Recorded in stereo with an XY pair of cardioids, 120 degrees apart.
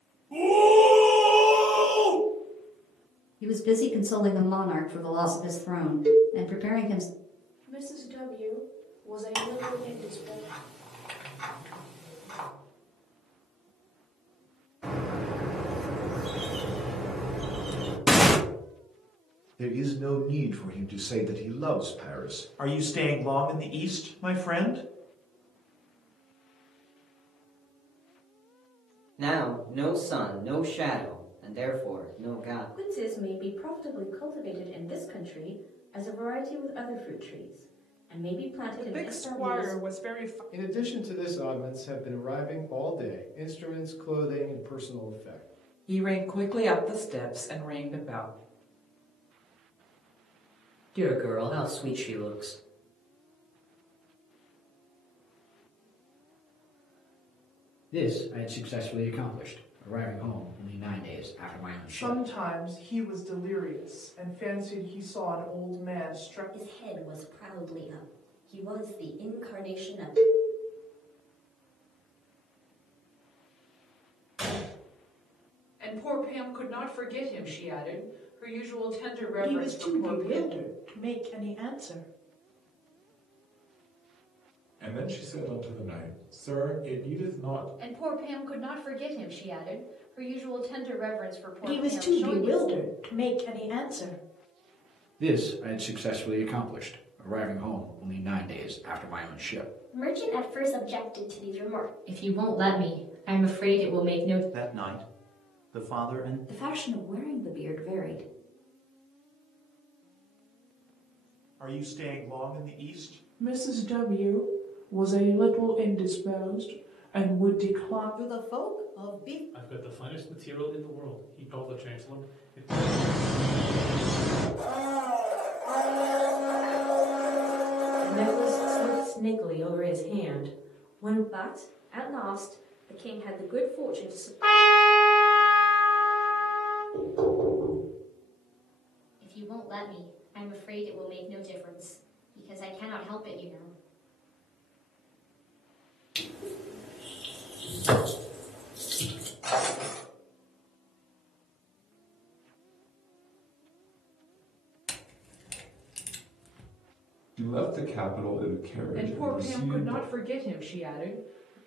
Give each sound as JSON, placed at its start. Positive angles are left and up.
{"t": 0.3, "sound": "a scream", "azimuth_deg": -15, "distance_m": 1.1}
{"t": 3.4, "sound": "a woman speaking", "azimuth_deg": 70, "distance_m": 0.5}
{"t": 6.0, "sound": "a cowbell", "azimuth_deg": -40, "distance_m": 1.4}
{"t": 7.7, "sound": "a woman speaking", "azimuth_deg": -10, "distance_m": 1.2}
{"t": 9.3, "sound": "ticking", "azimuth_deg": -10, "distance_m": 1.4}
{"t": 14.8, "sound": "a bird", "azimuth_deg": -15, "distance_m": 0.7}
{"t": 18.1, "sound": "tearing paper", "azimuth_deg": 10, "distance_m": 0.5}
{"t": 19.6, "sound": "a man speaking", "azimuth_deg": -25, "distance_m": 0.6}
{"t": 22.6, "sound": "a man speaking", "azimuth_deg": 40, "distance_m": 0.8}
{"t": 29.2, "sound": "a man speaking", "azimuth_deg": -65, "distance_m": 0.9}
{"t": 32.8, "sound": "a woman speaking", "azimuth_deg": 40, "distance_m": 1.5}
{"t": 38.8, "sound": "a woman speaking", "azimuth_deg": -20, "distance_m": 0.5}
{"t": 40.5, "sound": "a man speaking", "azimuth_deg": 60, "distance_m": 0.7}
{"t": 45.9, "sound": "a woman speaking", "azimuth_deg": 10, "distance_m": 0.9}
{"t": 51.0, "sound": "a man speaking", "azimuth_deg": -10, "distance_m": 0.7}
{"t": 57.9, "sound": "a man speaking", "azimuth_deg": 60, "distance_m": 0.6}
{"t": 61.9, "sound": "a woman speaking", "azimuth_deg": 45, "distance_m": 1.5}
{"t": 66.5, "sound": "a woman speaking", "azimuth_deg": -45, "distance_m": 1.4}
{"t": 70.2, "sound": "a cowbell", "azimuth_deg": -45, "distance_m": 1.4}
{"t": 74.4, "sound": "a gunshot", "azimuth_deg": -25, "distance_m": 1.5}
{"t": 75.8, "sound": "a woman speaking", "azimuth_deg": 60, "distance_m": 1.4}
{"t": 79.4, "sound": "a woman speaking", "azimuth_deg": -30, "distance_m": 1.1}
{"t": 84.8, "sound": "a man speaking", "azimuth_deg": -40, "distance_m": 1.0}
{"t": 87.8, "sound": "a woman speaking", "azimuth_deg": -30, "distance_m": 1.6}
{"t": 91.6, "sound": "a woman speaking", "azimuth_deg": 50, "distance_m": 1.0}
{"t": 95.2, "sound": "a man speaking", "azimuth_deg": -25, "distance_m": 0.7}
{"t": 99.9, "sound": "a woman speaking", "azimuth_deg": 60, "distance_m": 1.1}
{"t": 102.1, "sound": "a woman speaking", "azimuth_deg": -60, "distance_m": 1.3}
{"t": 104.5, "sound": "a man speaking", "azimuth_deg": -70, "distance_m": 0.6}
{"t": 106.5, "sound": "a woman speaking", "azimuth_deg": 40, "distance_m": 1.0}
{"t": 111.6, "sound": "a man speaking", "azimuth_deg": -45, "distance_m": 0.9}
{"t": 113.4, "sound": "a woman speaking", "azimuth_deg": -45, "distance_m": 0.6}
{"t": 118.2, "sound": "a woman speaking", "azimuth_deg": 60, "distance_m": 0.7}
{"t": 119.5, "sound": "a man speaking", "azimuth_deg": 10, "distance_m": 1.1}
{"t": 122.7, "sound": "laughter", "azimuth_deg": 15, "distance_m": 1.0}
{"t": 124.6, "sound": "a blender", "azimuth_deg": 45, "distance_m": 1.1}
{"t": 128.0, "sound": "a woman speaking", "azimuth_deg": 30, "distance_m": 1.3}
{"t": 131.3, "sound": "a man speaking", "azimuth_deg": -25, "distance_m": 1.0}
{"t": 134.4, "sound": "a trumpet", "azimuth_deg": 45, "distance_m": 1.5}
{"t": 136.9, "sound": "knocking", "azimuth_deg": -55, "distance_m": 0.6}
{"t": 139.2, "sound": "a woman speaking", "azimuth_deg": 50, "distance_m": 1.6}
{"t": 146.2, "sound": "crushing", "azimuth_deg": 15, "distance_m": 1.1}
{"t": 149.4, "sound": "a drawer", "azimuth_deg": 20, "distance_m": 1.4}
{"t": 154.9, "sound": "a camera shutter", "azimuth_deg": 25, "distance_m": 0.6}
{"t": 157.4, "sound": "a man speaking", "azimuth_deg": -30, "distance_m": 1.7}
{"t": 158.9, "sound": "a woman speaking", "azimuth_deg": -20, "distance_m": 0.6}